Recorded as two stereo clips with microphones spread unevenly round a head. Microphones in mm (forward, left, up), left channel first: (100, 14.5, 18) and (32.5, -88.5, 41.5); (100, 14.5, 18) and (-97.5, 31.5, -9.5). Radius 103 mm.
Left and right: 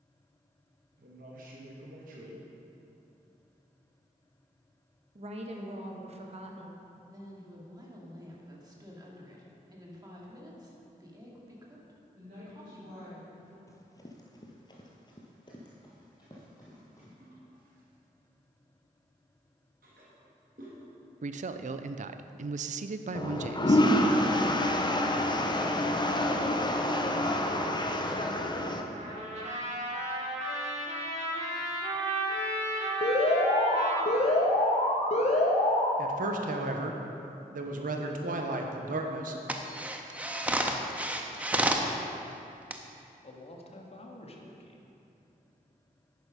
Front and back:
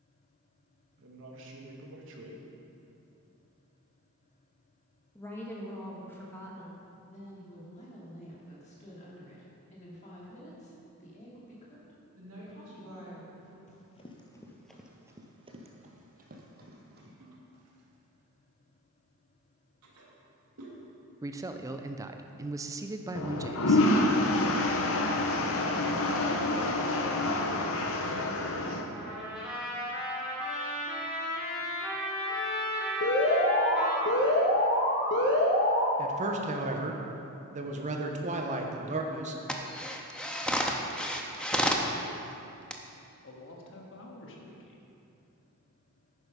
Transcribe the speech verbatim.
Right and wrong were forgotten. Then you would light a lamp that stood under it, and in five minutes the egg would be cooked. The night Toss you by. Reed fell ill and died, and was succeeded by one James. At first, however, there was rather twilight than darkness. A lost half hour, Squeaky.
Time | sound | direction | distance
1.0 | a man speaking | 155° right | 1.8 m
5.2 | a woman speaking | 85° right | 1.7 m
7.1 | a woman speaking | 65° right | 2.5 m
12.1 | a woman speaking | 165° right | 4.5 m
13.7 | running footsteps | 10° right | 1.7 m
17.2 | a toilet flushing | 165° right | 1.8 m
21.2 | a man speaking | 120° right | 0.5 m
23.1 | a toilet flushing | 10° left | 1.1 m
28.9 | a trumpet | 95° right | 2.5 m
33.0 | an alarm | 25° left | 2.0 m
36.0 | a man speaking | 135° right | 1.1 m
39.5 | a drill | 75° right | 0.7 m
43.2 | a man speaking | 20° left | 1.8 m